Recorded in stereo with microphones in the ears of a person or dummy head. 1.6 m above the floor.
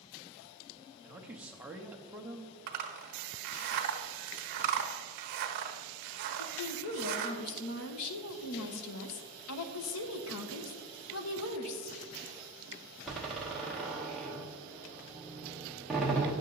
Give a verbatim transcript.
And aren't you sorry for them? You're winners tomorrow. She won't be nice to us. And if the Suni conquers, we'll be winners.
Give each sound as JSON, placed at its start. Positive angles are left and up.
{"t": 1.0, "sound": "a man speaking", "side_deg": -5, "distance_m": 1.1}
{"t": 2.7, "sound": "a zipper", "side_deg": -50, "distance_m": 1.0}
{"t": 6.4, "sound": "a woman speaking", "side_deg": 75, "distance_m": 1.2}
{"t": 13.1, "sound": "a door slam", "side_deg": 0, "distance_m": 0.8}